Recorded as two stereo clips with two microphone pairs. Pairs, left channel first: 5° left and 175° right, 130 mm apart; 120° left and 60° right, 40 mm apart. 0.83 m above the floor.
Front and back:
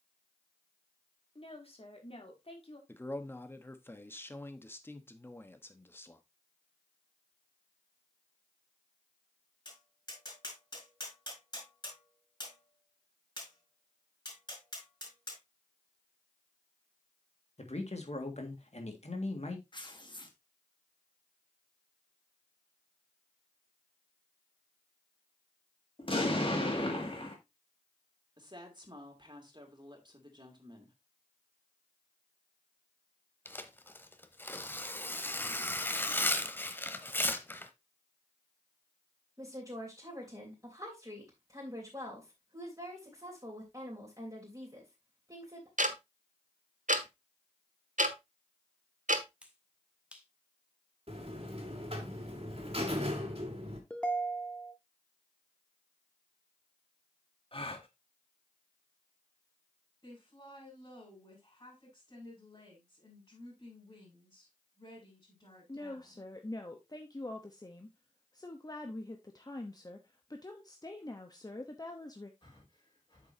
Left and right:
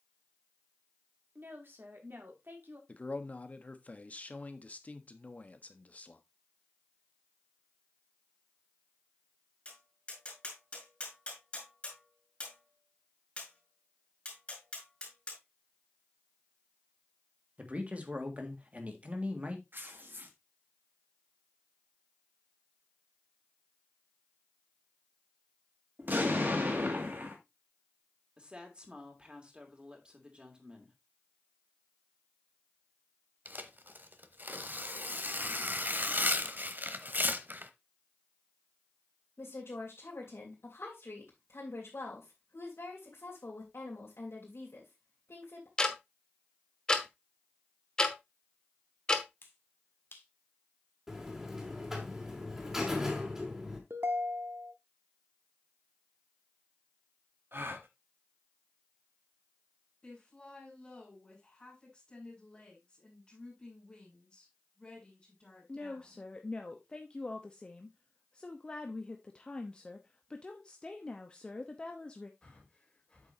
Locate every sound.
1.4 s a woman speaking: 35° right, 2 m
2.9 s a man speaking: 75° left, 1.1 m
9.7 s tapping: 60° left, 5 m
17.6 s a man speaking: 10° right, 1.8 m
19.7 s tearing paper: 40° right, 1.3 m
26.0 s an explosion: 35° right, 1.9 m
28.4 s a woman speaking: 125° right, 2.5 m
33.5 s tearing paper: 65° right, 0.9 m
39.4 s a woman speaking: 120° left, 3 m
45.8 s ticking: 170° right, 1.1 m
49.4 s a finger snap: 100° left, 1.8 m
51.1 s a buzzer: 135° right, 2 m
53.9 s a ringtone: 75° right, 0.9 m
57.5 s a gasp: 40° right, 1.2 m
60.0 s a woman speaking: 60° left, 5 m
65.7 s a woman speaking: 60° left, 0.9 m
72.4 s breathing: 55° left, 4.5 m